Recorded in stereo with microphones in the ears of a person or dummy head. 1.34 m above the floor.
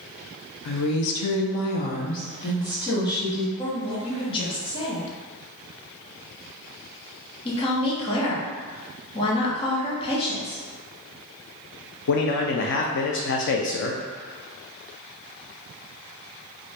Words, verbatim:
I raised her in my arms, and still she did not what you had just said. You call me Clara. Why not call her Patience? Twenty-nine and a half minutes past eight, sir.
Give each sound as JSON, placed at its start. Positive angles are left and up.
{"t": 0.7, "sound": "a woman speaking", "side_deg": 65, "distance_m": 0.6}
{"t": 3.6, "sound": "a woman speaking", "side_deg": 25, "distance_m": 1.0}
{"t": 7.5, "sound": "a woman speaking", "side_deg": 25, "distance_m": 1.1}
{"t": 12.1, "sound": "a man speaking", "side_deg": 55, "distance_m": 0.5}